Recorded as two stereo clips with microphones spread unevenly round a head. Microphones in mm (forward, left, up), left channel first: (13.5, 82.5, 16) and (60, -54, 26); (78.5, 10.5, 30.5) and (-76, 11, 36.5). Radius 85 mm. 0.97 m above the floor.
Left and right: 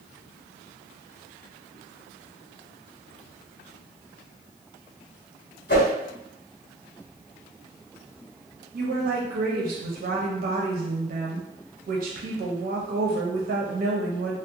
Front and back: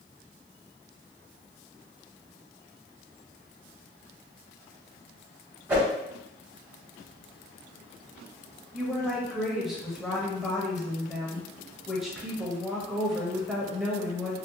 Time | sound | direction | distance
5.7 | a whoosh | 105° left | 1.2 m
8.7 | a woman speaking | 90° right | 0.6 m